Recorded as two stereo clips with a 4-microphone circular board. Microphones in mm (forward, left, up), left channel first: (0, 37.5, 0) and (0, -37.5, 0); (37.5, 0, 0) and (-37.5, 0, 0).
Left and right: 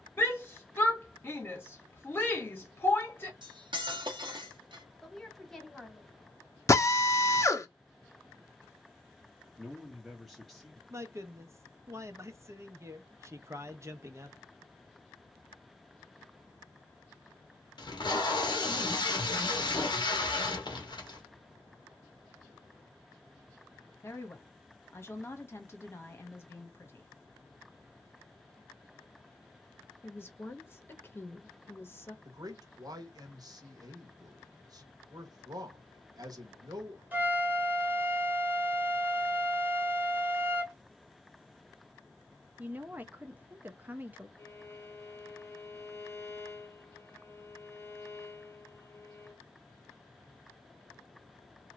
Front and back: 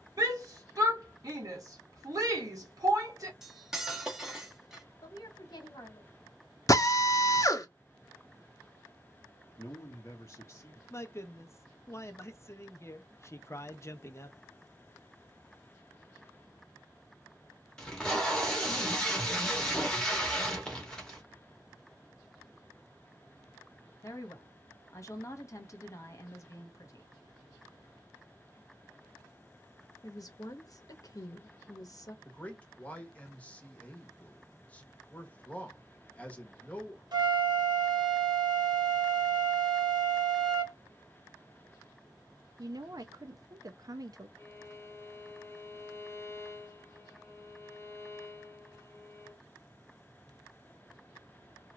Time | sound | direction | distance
0.2 | a shout | 145° left | 1.4 m
3.4 | cutlery clinking | 95° right | 0.8 m
5.0 | a woman speaking | 5° left | 1.2 m
6.7 | a drill | 40° left | 0.6 m
9.6 | a man speaking | straight ahead | 0.9 m
10.9 | a man speaking | 45° right | 0.6 m
17.8 | tape being pulled | 80° left | 1.0 m
24.0 | a woman speaking | 40° left | 1.1 m
30.0 | a woman speaking | 35° left | 0.8 m
32.2 | a man speaking | 70° right | 1.0 m
37.1 | a flute | 160° right | 1.0 m
42.6 | a woman speaking | 155° right | 0.5 m
44.4 | a violin | 50° left | 1.0 m